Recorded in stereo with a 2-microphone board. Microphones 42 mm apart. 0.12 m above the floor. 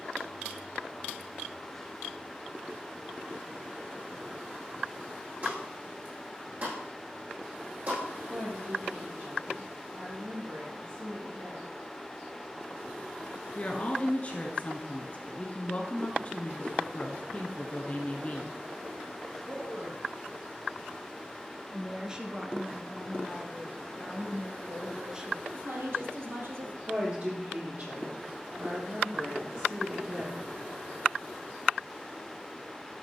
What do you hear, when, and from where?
5.4 s a pop: 40° right (ahead or behind), 6.5 m
8.3 s a woman speaking: 70° right (ahead or behind), 5 m
13.6 s a woman speaking: 30° left (ahead or behind), 1.4 m
19.5 s a man speaking: 35° right (ahead or behind), 2.5 m
21.7 s a woman speaking: 15° right (ahead or behind), 1.5 m
25.5 s a woman speaking: 65° right (ahead or behind), 2.5 m
26.9 s a woman speaking: 40° right (ahead or behind), 4.5 m